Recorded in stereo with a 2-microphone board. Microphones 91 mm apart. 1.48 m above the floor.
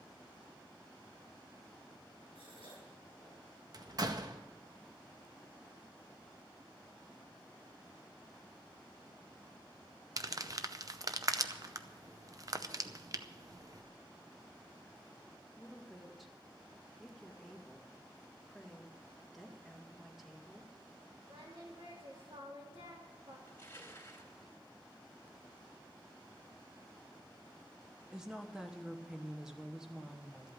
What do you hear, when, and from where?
2.4 s a gasp: 80° right, 9 m
3.7 s a door slam: 45° right (ahead or behind), 1.0 m
10.2 s crumpling: 40° right (ahead or behind), 0.7 m
15.6 s a woman speaking: centre (ahead or behind), 1.8 m
21.3 s singing: 75° right (ahead or behind), 3 m
23.5 s crushing: 25° left (ahead or behind), 2.5 m
28.1 s a woman speaking: 5° right (ahead or behind), 1.2 m